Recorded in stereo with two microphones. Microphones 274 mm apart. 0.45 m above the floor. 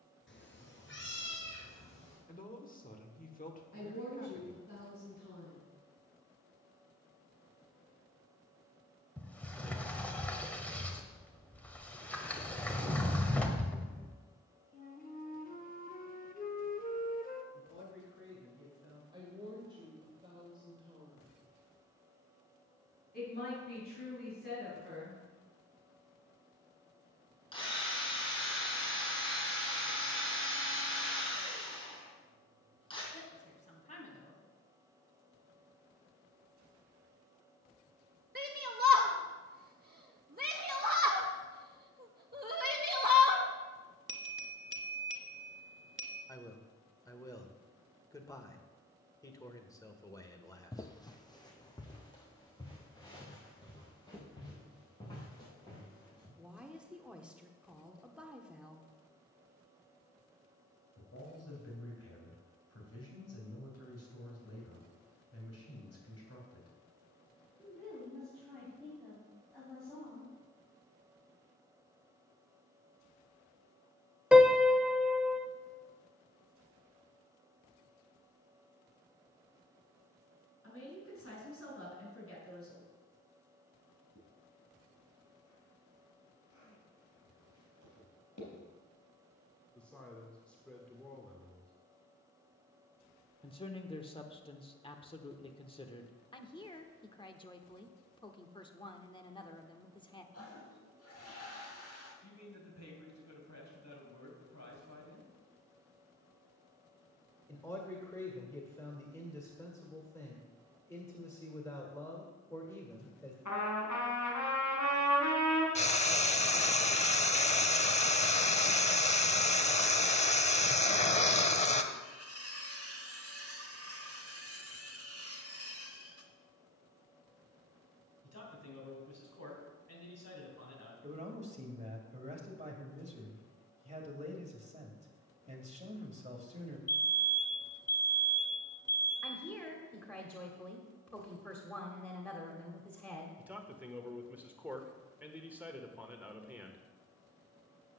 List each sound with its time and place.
0.3 s a cat meowing: 40° left (ahead or behind), 1.9 m
2.3 s a man speaking: 30° left (ahead or behind), 1.3 m
3.7 s a woman speaking: 75° left (ahead or behind), 4 m
9.2 s a sliding door: 5° left (ahead or behind), 1.1 m
14.7 s a flute: 30° left (ahead or behind), 0.9 m
17.5 s a man speaking: 40° left (ahead or behind), 5 m
19.1 s a woman speaking: 15° right (ahead or behind), 2.0 m
23.1 s a woman speaking: 35° left (ahead or behind), 4 m
27.5 s a drill: 15° left (ahead or behind), 3 m
33.1 s a woman speaking: 25° left (ahead or behind), 2.5 m
38.4 s a shout: 35° right (ahead or behind), 1.0 m
44.1 s a bell: 45° right (ahead or behind), 1.2 m
46.3 s a man speaking: 10° left (ahead or behind), 1.1 m
50.7 s footsteps: 15° left (ahead or behind), 0.8 m
56.4 s a woman speaking: 5° right (ahead or behind), 1.1 m
61.0 s a man speaking: 55° left (ahead or behind), 3 m
67.6 s a woman speaking: centre (ahead or behind), 4 m
74.3 s a piano: 5° right (ahead or behind), 0.7 m
80.6 s a woman speaking: 50° left (ahead or behind), 5 m
84.2 s a zipper: 65° left (ahead or behind), 3.5 m
89.8 s a man speaking: 5° left (ahead or behind), 1.4 m
93.4 s a man speaking: 20° left (ahead or behind), 1.0 m
96.3 s a woman speaking: 15° left (ahead or behind), 0.9 m
100.3 s a toilet flushing: 55° left (ahead or behind), 2.5 m
102.2 s a man speaking: 70° left (ahead or behind), 3 m
107.5 s a man speaking: 10° left (ahead or behind), 1.7 m
113.5 s a trumpet: 80° left, 3 m
115.8 s frying: 25° left (ahead or behind), 0.7 m
121.9 s cutlery clinking: 55° right (ahead or behind), 1.2 m
128.2 s a man speaking: 60° left (ahead or behind), 3.5 m
131.0 s a man speaking: 25° right (ahead or behind), 1.9 m
136.9 s a fire alarm: 10° left (ahead or behind), 2.5 m
139.2 s a woman speaking: 5° left (ahead or behind), 1.4 m
143.4 s a man speaking: 5° right (ahead or behind), 1.2 m